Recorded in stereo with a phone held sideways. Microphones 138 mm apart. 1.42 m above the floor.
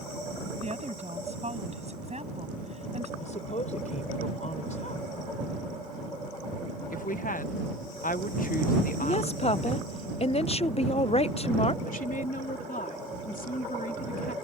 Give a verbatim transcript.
The other dolls followed his example, and suppose it came from on its own. If we had, I would choose the island. Yes, Papa, and then she'll be all right tomorrow. But she made no reply, and soon hurried to the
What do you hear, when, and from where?
0.6 s a woman speaking: 55° right (ahead or behind)
3.2 s a woman speaking: 60° left (ahead or behind)
6.9 s a woman speaking: 80° left
9.0 s a woman speaking: 50° left (ahead or behind)
11.8 s a woman speaking: 85° left